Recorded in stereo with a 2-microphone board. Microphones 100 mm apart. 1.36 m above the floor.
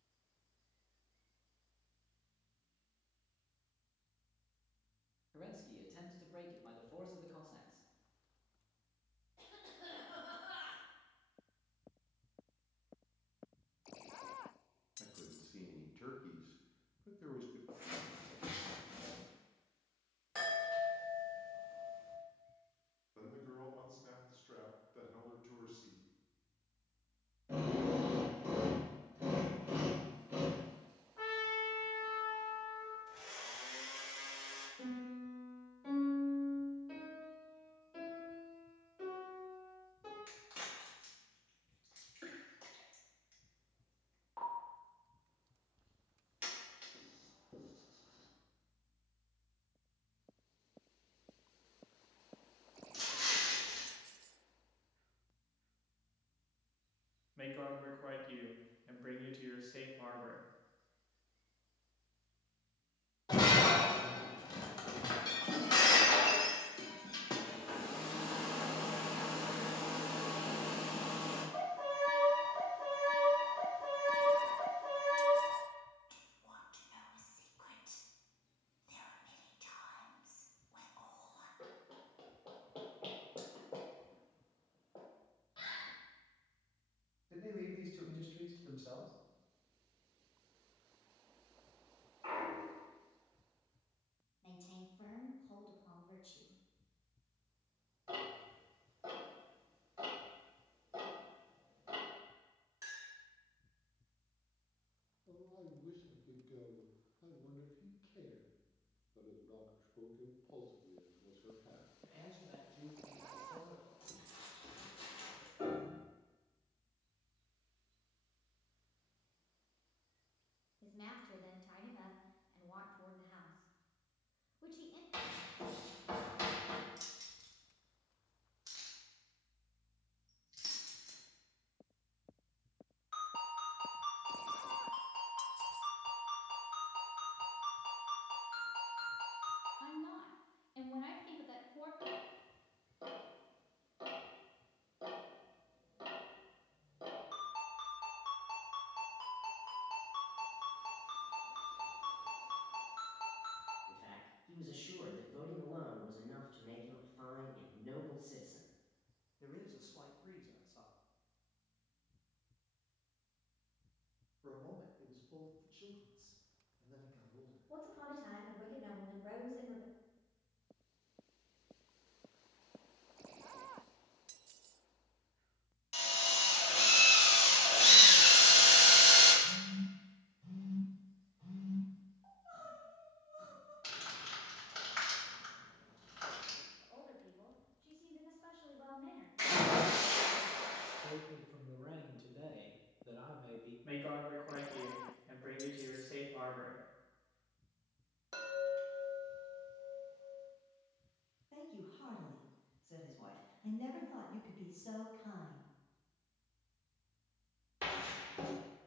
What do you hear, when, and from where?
5.3 s a man speaking: 10° left (ahead or behind), 0.7 m
9.4 s a cough: 25° right (ahead or behind), 2.0 m
15.0 s a man speaking: 10° left (ahead or behind), 0.5 m
17.7 s scissors: 15° right (ahead or behind), 1.0 m
20.4 s a chime: 5° left (ahead or behind), 1.8 m
23.1 s a man speaking: 10° left (ahead or behind), 1.1 m
27.5 s a drill: 20° right (ahead or behind), 0.9 m
31.2 s a trumpet: 25° left (ahead or behind), 0.8 m
33.1 s a blender: 5° right (ahead or behind), 0.7 m
34.8 s a piano: 5° right (ahead or behind), 1.1 m
40.3 s a crack: 15° right (ahead or behind), 1.1 m
46.9 s writing: 10° right (ahead or behind), 1.4 m
52.9 s an explosion: centre (ahead or behind), 1.0 m
57.4 s a man speaking: centre (ahead or behind), 0.8 m
63.3 s breaking glass: 40° left (ahead or behind), 0.5 m
67.5 s a hair dryer: 5° left (ahead or behind), 1.0 m
71.5 s a violin: 10° right (ahead or behind), 1.7 m
76.1 s whispering: 45° left (ahead or behind), 0.6 m
81.6 s running footsteps: 5° right (ahead or behind), 1.7 m; by 85.1 s 35° left (ahead or behind), 1.7 m
85.6 s a bird: 50° left (ahead or behind), 0.8 m
87.3 s a man speaking: 35° right (ahead or behind), 1.9 m
92.2 s a clunk: 50° right (ahead or behind), 0.8 m
94.4 s a woman speaking: 65° left (ahead or behind), 0.9 m
98.1 s ticking: 30° right (ahead or behind), 1.3 m
102.8 s a clink: 30° right (ahead or behind), 1.0 m
105.3 s a man speaking: 35° left (ahead or behind), 0.7 m
112.0 s a woman speaking: 10° right (ahead or behind), 2.0 m
114.0 s crumpling: 60° left (ahead or behind), 0.8 m
115.6 s a piano: 20° right (ahead or behind), 1.5 m
120.8 s a woman speaking: 45° left (ahead or behind), 0.6 m
125.1 s writing: 30° left (ahead or behind), 1.6 m
127.0 s keys jangling: 35° right (ahead or behind), 0.6 m
133.1 s a ringtone: 5° left (ahead or behind), 1.7 m
139.8 s a woman speaking: 50° left (ahead or behind), 0.6 m
142.0 s ticking: 40° right (ahead or behind), 0.6 m
147.3 s a ringtone: 35° left (ahead or behind), 0.8 m
153.9 s a man speaking: 5° right (ahead or behind), 1.5 m
159.4 s a man speaking: 35° left (ahead or behind), 0.7 m
164.4 s a man speaking: 45° right (ahead or behind), 1.7 m
167.7 s a woman speaking: 40° right (ahead or behind), 1.6 m
175.9 s a drill: 85° left, 0.6 m
179.4 s a phone buzzing: 35° right (ahead or behind), 1.5 m
182.2 s crying: 45° right (ahead or behind), 0.9 m
183.8 s crumpling: 5° left (ahead or behind), 1.8 m
186.8 s a woman speaking: 20° right (ahead or behind), 1.6 m
189.4 s a splash: 30° right (ahead or behind), 1.1 m
190.9 s a man speaking: 40° right (ahead or behind), 0.7 m
193.8 s a man speaking: 10° left (ahead or behind), 1.0 m
198.3 s a chime: 35° right (ahead or behind), 0.6 m
201.5 s a man speaking: 80° left, 0.9 m
207.8 s writing: 20° right (ahead or behind), 1.0 m